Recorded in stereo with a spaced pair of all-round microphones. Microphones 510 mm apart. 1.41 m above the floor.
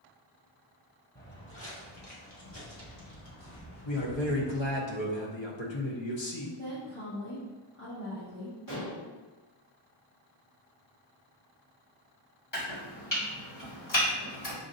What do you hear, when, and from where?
1.1 s footsteps: 20° left (ahead or behind), 1.5 m; by 4.8 s 55° left (ahead or behind), 2.5 m
3.9 s a man speaking: 60° left (ahead or behind), 1.0 m
6.6 s a woman speaking: 80° left, 1.8 m
8.7 s dishes clattering: 75° left (ahead or behind), 1.6 m
12.5 s chopping: 60° left (ahead or behind), 1.9 m